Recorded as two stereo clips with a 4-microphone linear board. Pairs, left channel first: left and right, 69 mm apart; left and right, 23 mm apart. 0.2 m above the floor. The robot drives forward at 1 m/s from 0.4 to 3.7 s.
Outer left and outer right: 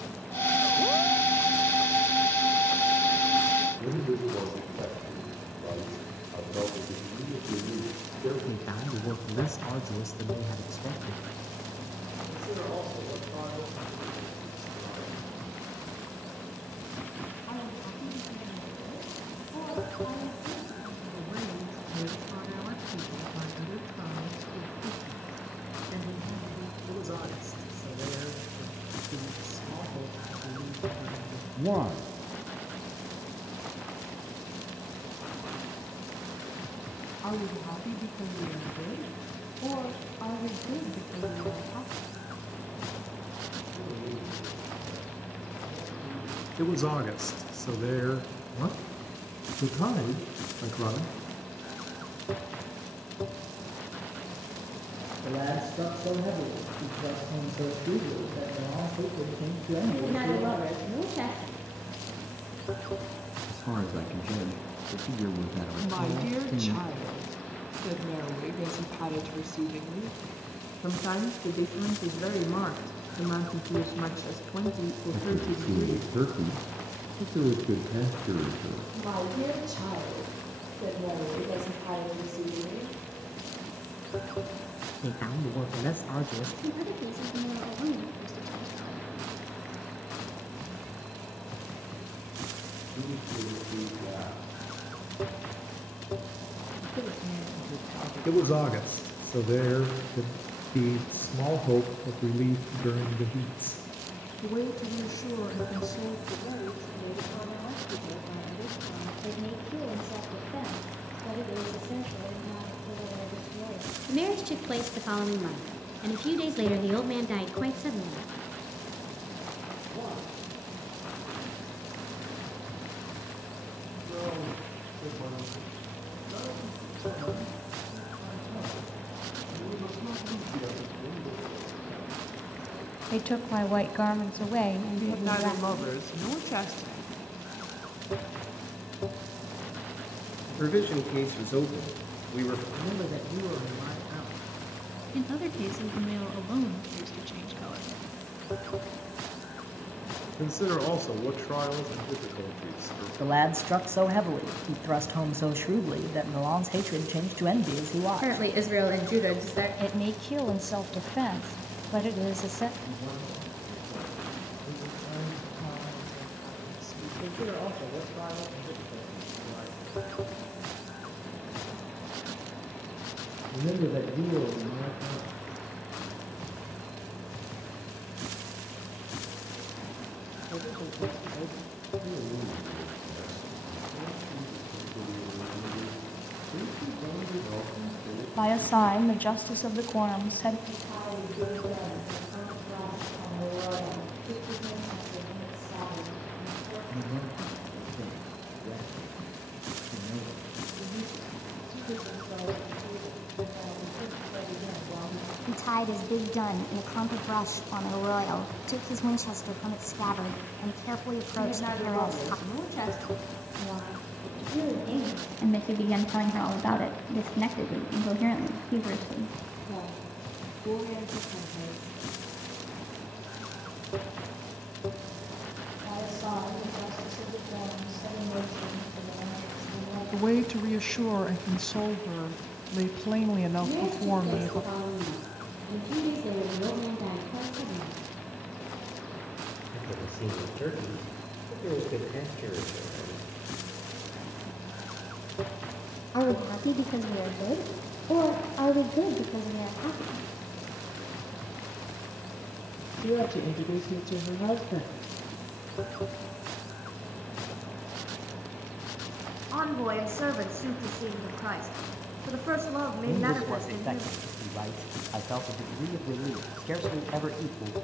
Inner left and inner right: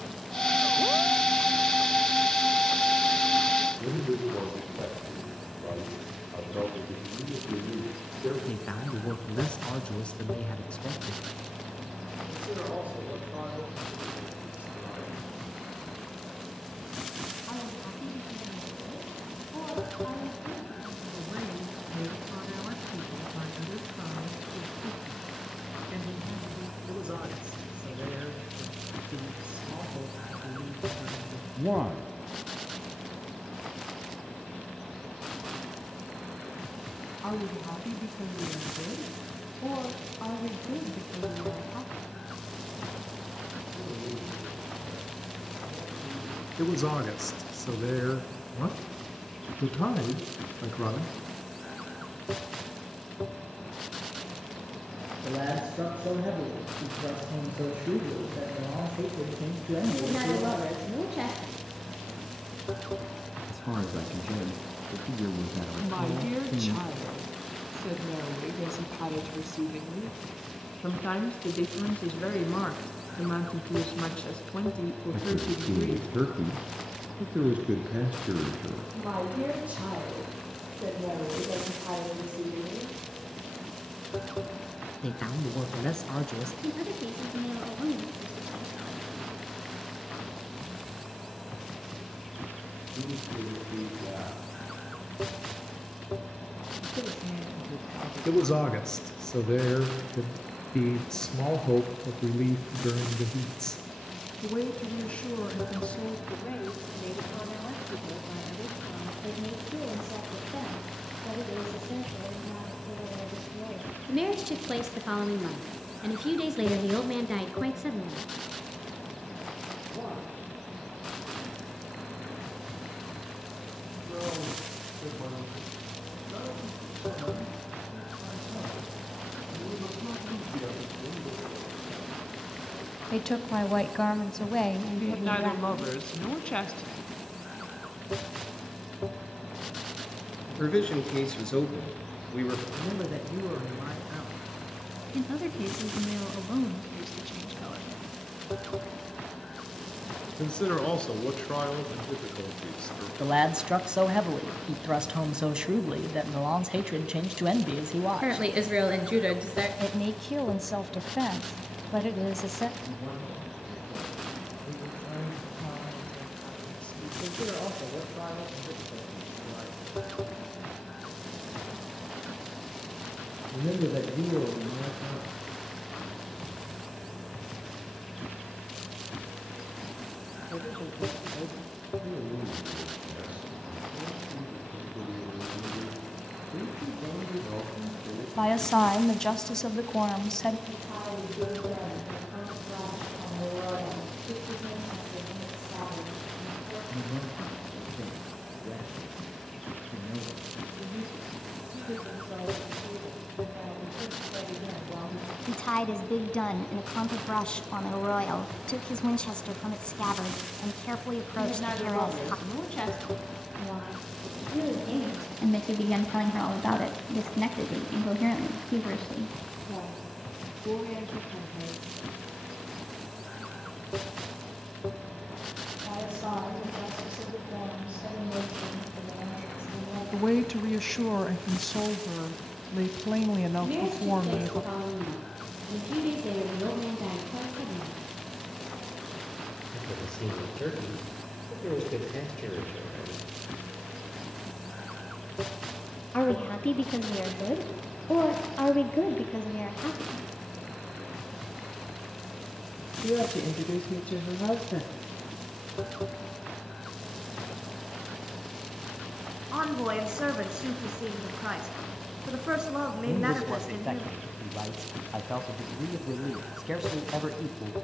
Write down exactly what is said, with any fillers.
They found to work less arduous than they had expected. One. Are we happy because we are good? Or are we good because we are happy? It was August, so there... What? So tired, like Robin. The lad struck so heavily, he thrust home so shrewdly, that the long hatred came to envy. Neither lovers nor chastity. As far as I can judge, the figure was that of a My tall, dear thin... child, said Merriwig as he patted her soothingly. Sometimes the difference is very marked, amounting to as much as twenty or thirty degrees. Turkey, but there was good pasturage. My dear child, said Merriwig as he patted her soothingly. They found the work less arduous. In other cases, when they were alone, this was satisfied. It was August, so there could be small hope of relief during the heats. The way to reassure and console the race made upon our people by this time, it made clear in self-defense that it is essentially not to kill or destroy it. The marriage took place the following month, and a few days later the old man died quite suddenly. They took my white garments away and put me neither lovers nor chastity. The provision case was open. We were remember that you are in my house. In other cases, the male alone appears to change color. Consider also what trials and difficulties. The lad struck so heavily, he thrust home so shrewdly, that Milan's hatred changed to envy as he watched. Apparently, Israel and Judah desire. It may kill in self-defense, but it is a set. Consider also what trials and difficulties arise. Remember that you are in my house. By a sign, the justice of the quorum said. He tied his big gun in a clump of brush on a royal, took his Winchester from its scabbard, and carefully approached Perez. Why, it's really dangerous. And Missy began telling her all about it, disconnectedly, incoherently, feverishly. Well, Gloria had her. By a sign, the justice of the quorum set in motion for the untrusting love. The way to reassure and console her lay plainly enough before me. But and a few days later, the old man died quite suddenly. I could have seen the turkey, but there was good pasturage around. Are we happy because we are good? Or are we good because we are happy? She ought to introduce me to her husband. Envoy and servant soon proceeded of Christ. For the first love made manifest in him. He writes, I felt a degree of relief scarcely ever equaled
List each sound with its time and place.
3.8 s a man speaking: 55° right (ahead or behind), 9.5 m
8.5 s a man speaking: 50° left (ahead or behind), 2 m
12.3 s a man speaking: 80° right, 9.5 m
17.5 s a woman speaking: 80° left, 6.5 m
21.1 s a woman speaking: 50° right (ahead or behind), 3 m
26.9 s a man speaking: 55° right (ahead or behind), 3 m
31.6 s a man speaking: 30° right (ahead or behind), 1.2 m
37.2 s a woman speaking: 35° left (ahead or behind), 1.8 m
43.7 s a man speaking: 75° right (ahead or behind), 8 m
46.6 s a man speaking: 5° left (ahead or behind), 1.9 m
48.5 s a man speaking: 45° left (ahead or behind), 2.5 m
55.2 s a man speaking: 65° right (ahead or behind), 4.5 m
59.9 s a woman speaking: 20° right (ahead or behind), 3.5 m
63.5 s a man speaking: centre (ahead or behind), 2 m
65.8 s a woman speaking: 10° right (ahead or behind), 2 m
70.8 s a woman speaking: 50° left (ahead or behind), 2 m
75.1 s a man speaking: 65° right (ahead or behind), 2.5 m
78.9 s a woman speaking: 70° right (ahead or behind), 10 m
85.0 s a man speaking: 30° left (ahead or behind), 2 m
86.6 s a woman speaking: 60° right (ahead or behind), 3 m
92.8 s a man speaking: 55° right (ahead or behind), 6 m
96.8 s a man speaking: 5° left (ahead or behind), 2.5 m
98.2 s a man speaking: 25° left (ahead or behind), 3 m
104.4 s a woman speaking: 60° left (ahead or behind), 2.5 m
106.3 s a woman speaking: 70° left (ahead or behind), 5 m
109.2 s a woman speaking: 10° right (ahead or behind), 4 m
114.1 s a woman speaking: 10° right (ahead or behind), 2.5 m
119.9 s a man speaking: 45° right (ahead or behind), 9 m
124.1 s a man speaking: 65° right (ahead or behind), 9 m
131.0 s a man speaking: 65° right (ahead or behind), 5.5 m
133.1 s a woman speaking: 20° left (ahead or behind), 1.4 m
135.0 s a woman speaking: 45° left (ahead or behind), 1.5 m
140.5 s a man speaking: 30° left (ahead or behind), 3 m
142.7 s a man speaking: 55° right (ahead or behind), 2.5 m
145.1 s a woman speaking: centre (ahead or behind), 1.9 m
150.4 s a man speaking: 40° left (ahead or behind), 2.5 m
153.2 s a man speaking: 35° right (ahead or behind), 1.2 m
158.2 s a woman speaking: 45° right (ahead or behind), 2.5 m
159.8 s a woman speaking: centre (ahead or behind), 1.0 m
162.8 s a man speaking: 50° right (ahead or behind), 9.5 m
164.7 s a woman speaking: 60° left (ahead or behind), 4 m
167.2 s a man speaking: 40° right (ahead or behind), 2.5 m
173.5 s a man speaking: 40° right (ahead or behind), 4.5 m
180.4 s a man speaking: 75° left (ahead or behind), 5.5 m
182.0 s a man speaking: 65° right (ahead or behind), 6.5 m
188.4 s a woman speaking: 25° left (ahead or behind), 1.5 m
190.7 s a woman speaking: 75° right (ahead or behind), 8.5 m
196.9 s a man speaking: 45° right (ahead or behind), 3.5 m
200.8 s a woman speaking: 70° right (ahead or behind), 6.5 m
205.5 s a woman speaking: 45° left (ahead or behind), 1.6 m
211.4 s a woman speaking: 45° left (ahead or behind), 2 m
213.6 s a woman speaking: 20° right (ahead or behind), 7.5 m
215.4 s a woman speaking: 20° left (ahead or behind), 1.4 m
219.7 s a woman speaking: 35° left (ahead or behind), 2 m
225.8 s a woman speaking: 70° right (ahead or behind), 8.5 m
230.1 s a woman speaking: 5° left (ahead or behind), 1.0 m
233.6 s a woman speaking: 65° right (ahead or behind), 5.5 m
239.7 s a man speaking: 25° left (ahead or behind), 6 m
246.1 s a woman speaking: 60° left (ahead or behind), 4 m
253.0 s a woman speaking: 75° left (ahead or behind), 3.5 m
259.5 s a woman speaking: 35° right (ahead or behind), 3 m
263.1 s a man speaking: 15° right (ahead or behind), 1.6 m